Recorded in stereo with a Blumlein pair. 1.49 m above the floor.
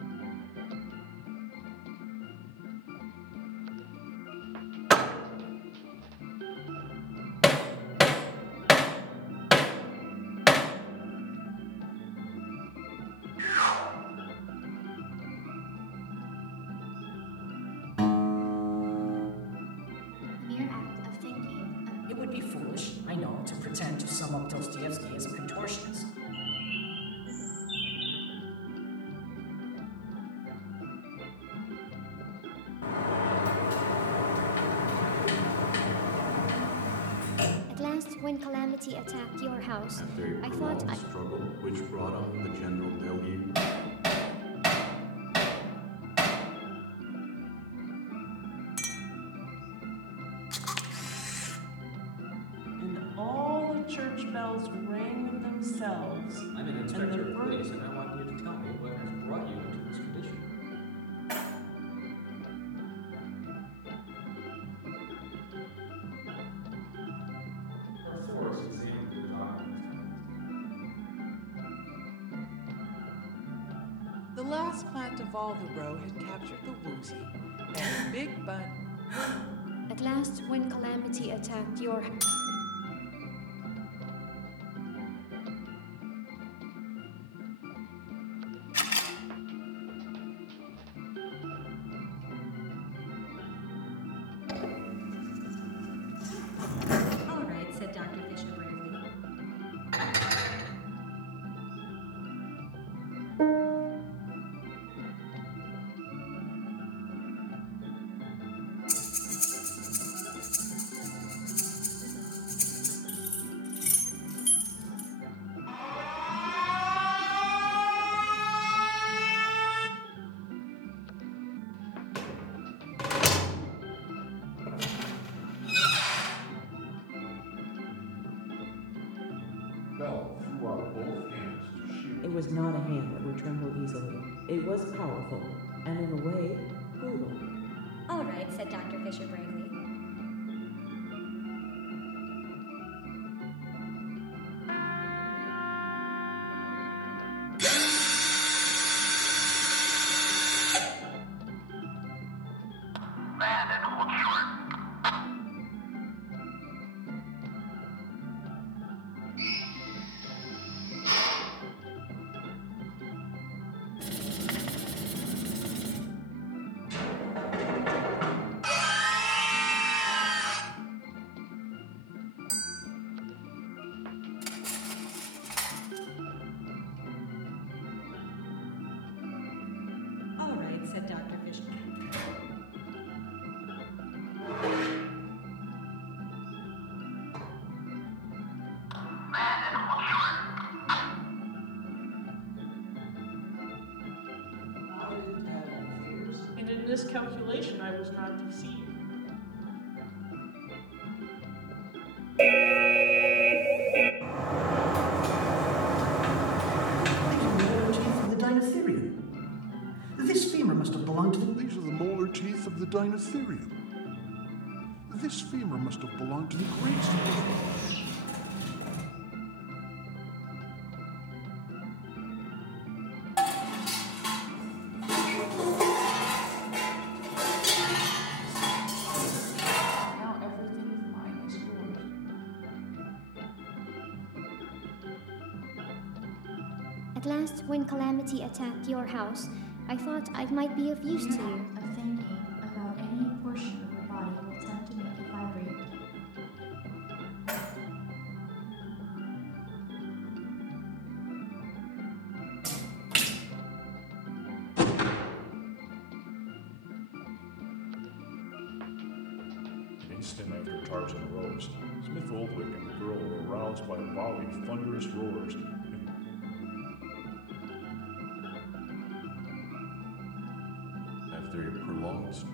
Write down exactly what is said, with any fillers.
Be foolish, I know, to pretend to sum up Dostoevsky as a contortionist. At last, when calamity attacked your house, After a I thought I... struggle which brought on the general deluge. Church bells rang themselves. I'm an inspector of police, and I want you to tell me what has brought you into this condition. Our force is aimed at the document. The last plant of all the row had captured the woozy, and Big Bud. At last, when calamity attacked your... It was not a hand that would tremble easily. It was powerful, and in a way, brutal. All right, said Doctor Fisher bravely. Said Doctor Fisher. And in this calculation, I was not deceived. This femur must have belonged to the... These are the molar teeth of the Dinotherium. This femur must have belonged to the great... Now everything of mine is yours. At last, when calamity attacked your house, I thought I might be of use to you. Of thinking about any portion of your body will tend to make it vibrate. An instant after Tarzan arose, Smith Oldwick and the girl were aroused by a volley of thunderous roars. After a prolonged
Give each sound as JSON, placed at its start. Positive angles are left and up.
{"t": 4.9, "sound": "a door slam", "azimuth_deg": -15, "distance_m": 0.8}
{"t": 7.4, "sound": "hammering", "azimuth_deg": 10, "distance_m": 0.6}
{"t": 13.4, "sound": "a whoosh", "azimuth_deg": -70, "distance_m": 1.1}
{"t": 18.0, "sound": "a guitar", "azimuth_deg": -20, "distance_m": 5.5}
{"t": 20.4, "sound": "a woman speaking", "azimuth_deg": -10, "distance_m": 3.5}
{"t": 22.1, "sound": "a man speaking", "azimuth_deg": 55, "distance_m": 2.5}
{"t": 26.3, "sound": "a bird", "azimuth_deg": 10, "distance_m": 1.8}
{"t": 32.8, "sound": "a sliding door", "azimuth_deg": 70, "distance_m": 0.6}
{"t": 37.7, "sound": "a woman speaking", "azimuth_deg": -30, "distance_m": 0.7}
{"t": 40.0, "sound": "a man speaking", "azimuth_deg": 45, "distance_m": 2.5}
{"t": 43.5, "sound": "hammering", "azimuth_deg": -20, "distance_m": 3.0}
{"t": 48.8, "sound": "a clink", "azimuth_deg": 0, "distance_m": 1.3}
{"t": 50.5, "sound": "a camera shutter", "azimuth_deg": 15, "distance_m": 0.6}
{"t": 52.8, "sound": "a woman speaking", "azimuth_deg": -25, "distance_m": 2.0}
{"t": 56.5, "sound": "a man speaking", "azimuth_deg": -35, "distance_m": 4.0}
{"t": 61.3, "sound": "keys jangling", "azimuth_deg": -30, "distance_m": 4.5}
{"t": 68.0, "sound": "a man speaking", "azimuth_deg": -65, "distance_m": 5.5}
{"t": 74.4, "sound": "a woman speaking", "azimuth_deg": 0, "distance_m": 0.8}
{"t": 77.7, "sound": "a gasp", "azimuth_deg": -20, "distance_m": 1.8}
{"t": 79.9, "sound": "a woman speaking", "azimuth_deg": 50, "distance_m": 0.7}
{"t": 82.2, "sound": "a buzzer", "azimuth_deg": 15, "distance_m": 1.5}
{"t": 88.7, "sound": "a camera shutter", "azimuth_deg": 70, "distance_m": 0.7}
{"t": 94.5, "sound": "a zipper", "azimuth_deg": 35, "distance_m": 1.7}
{"t": 97.3, "sound": "a woman speaking", "azimuth_deg": 45, "distance_m": 3.5}
{"t": 99.9, "sound": "dishes clattering", "azimuth_deg": -60, "distance_m": 2.5}
{"t": 103.4, "sound": "a piano", "azimuth_deg": -45, "distance_m": 0.9}
{"t": 108.9, "sound": "breathing", "azimuth_deg": 50, "distance_m": 3.0}
{"t": 113.1, "sound": "keys jangling", "azimuth_deg": 25, "distance_m": 4.5}
{"t": 115.7, "sound": "an alarm", "azimuth_deg": 10, "distance_m": 1.1}
{"t": 122.2, "sound": "a rattle", "azimuth_deg": 15, "distance_m": 1.4}
{"t": 124.7, "sound": "a squeak", "azimuth_deg": 15, "distance_m": 2.5}
{"t": 130.0, "sound": "a man speaking", "azimuth_deg": 10, "distance_m": 6.0}
{"t": 132.2, "sound": "a woman speaking", "azimuth_deg": 30, "distance_m": 1.0}
{"t": 138.1, "sound": "a woman speaking", "azimuth_deg": 10, "distance_m": 1.7}
{"t": 144.7, "sound": "a trumpet", "azimuth_deg": 60, "distance_m": 0.8}
{"t": 147.6, "sound": "a drill", "azimuth_deg": -5, "distance_m": 2.0}
{"t": 152.9, "sound": "a man speaking", "azimuth_deg": -35, "distance_m": 1.7}
{"t": 159.4, "sound": "a drill", "azimuth_deg": -65, "distance_m": 5.5}
{"t": 164.0, "sound": "writing", "azimuth_deg": -25, "distance_m": 1.9}
{"t": 166.9, "sound": "knocking", "azimuth_deg": -25, "distance_m": 3.5}
{"t": 168.6, "sound": "a scream", "azimuth_deg": -10, "distance_m": 1.6}
{"t": 172.5, "sound": "a bell", "azimuth_deg": -40, "distance_m": 1.2}
{"t": 174.4, "sound": "cutlery clinking", "azimuth_deg": -5, "distance_m": 2.5}
{"t": 180.4, "sound": "a woman speaking", "azimuth_deg": 70, "distance_m": 1.0}
{"t": 181.7, "sound": "a microwave", "azimuth_deg": -45, "distance_m": 5.5}
{"t": 184.4, "sound": "dishes clattering", "azimuth_deg": -10, "distance_m": 3.0}
{"t": 188.9, "sound": "a man speaking", "azimuth_deg": 30, "distance_m": 5.5}
{"t": 194.9, "sound": "a woman speaking", "azimuth_deg": -65, "distance_m": 4.0}
{"t": 196.6, "sound": "a woman speaking", "azimuth_deg": -15, "distance_m": 2.5}
{"t": 202.4, "sound": "an alarm", "azimuth_deg": -20, "distance_m": 0.6}
{"t": 204.2, "sound": "a sliding door", "azimuth_deg": -10, "distance_m": 1.1}
{"t": 207.3, "sound": "a man speaking", "azimuth_deg": -35, "distance_m": 3.5}
{"t": 211.6, "sound": "a man speaking", "azimuth_deg": -20, "distance_m": 0.7}
{"t": 216.5, "sound": "a sliding door", "azimuth_deg": -70, "distance_m": 5.5}
{"t": 223.4, "sound": "dishes clattering", "azimuth_deg": 15, "distance_m": 2.0}
{"t": 230.2, "sound": "a woman speaking", "azimuth_deg": 25, "distance_m": 3.0}
{"t": 237.2, "sound": "a woman speaking", "azimuth_deg": -15, "distance_m": 0.6}
{"t": 241.1, "sound": "a woman speaking", "azimuth_deg": 10, "distance_m": 3.5}
{"t": 247.5, "sound": "keys jangling", "azimuth_deg": 0, "distance_m": 4.5}
{"t": 252.6, "sound": "a splash", "azimuth_deg": -25, "distance_m": 2.0}
{"t": 254.8, "sound": "a whoosh", "azimuth_deg": 60, "distance_m": 1.5}
{"t": 260.0, "sound": "a man speaking", "azimuth_deg": 25, "distance_m": 1.6}
{"t": 271.3, "sound": "a man speaking", "azimuth_deg": 20, "distance_m": 1.7}